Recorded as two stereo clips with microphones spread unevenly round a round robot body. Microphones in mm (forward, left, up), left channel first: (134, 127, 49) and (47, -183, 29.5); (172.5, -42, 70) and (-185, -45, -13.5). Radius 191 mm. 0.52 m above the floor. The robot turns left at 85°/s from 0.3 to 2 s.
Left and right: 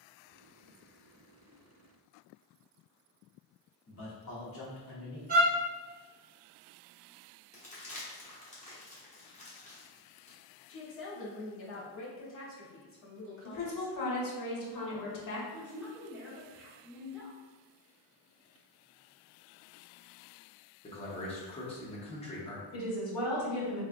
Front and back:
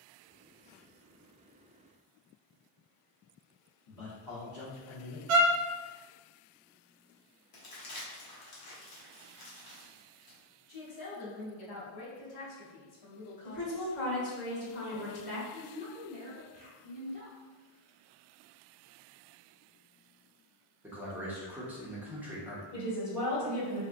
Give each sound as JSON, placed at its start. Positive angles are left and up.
{"t": 3.9, "sound": "a man speaking", "azimuth_deg": 40, "distance_m": 1.6}
{"t": 5.3, "sound": "a violin", "azimuth_deg": -175, "distance_m": 0.5}
{"t": 7.5, "sound": "crumpling", "azimuth_deg": 10, "distance_m": 1.5}
{"t": 10.7, "sound": "a woman speaking", "azimuth_deg": 30, "distance_m": 1.5}
{"t": 13.4, "sound": "a woman speaking", "azimuth_deg": 65, "distance_m": 1.3}
{"t": 15.5, "sound": "a woman speaking", "azimuth_deg": 180, "distance_m": 1.0}
{"t": 20.8, "sound": "a man speaking", "azimuth_deg": 130, "distance_m": 0.8}
{"t": 22.7, "sound": "a woman speaking", "azimuth_deg": 55, "distance_m": 2.0}